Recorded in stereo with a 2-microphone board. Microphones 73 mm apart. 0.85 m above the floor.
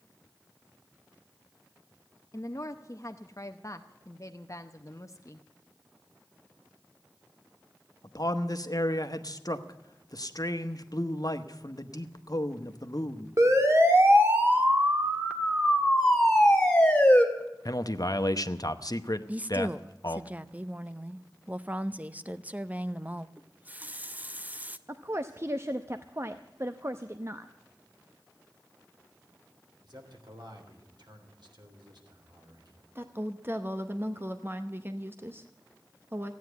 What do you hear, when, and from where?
2.3 s a woman speaking: 45° left (ahead or behind), 0.7 m
8.0 s a man speaking: 55° left (ahead or behind), 1.1 m
13.4 s a siren: 45° right (ahead or behind), 2 m; by 17.2 s 15° left (ahead or behind), 2.5 m
17.6 s a man speaking: 55° left (ahead or behind), 0.8 m
19.3 s a woman speaking: 20° right (ahead or behind), 0.6 m
23.4 s a running tap: 25° right (ahead or behind), 0.6 m
24.9 s a woman speaking: 40° right (ahead or behind), 0.7 m
29.8 s a man speaking: 75° right (ahead or behind), 3.5 m
33.0 s a woman speaking: 30° right (ahead or behind), 0.9 m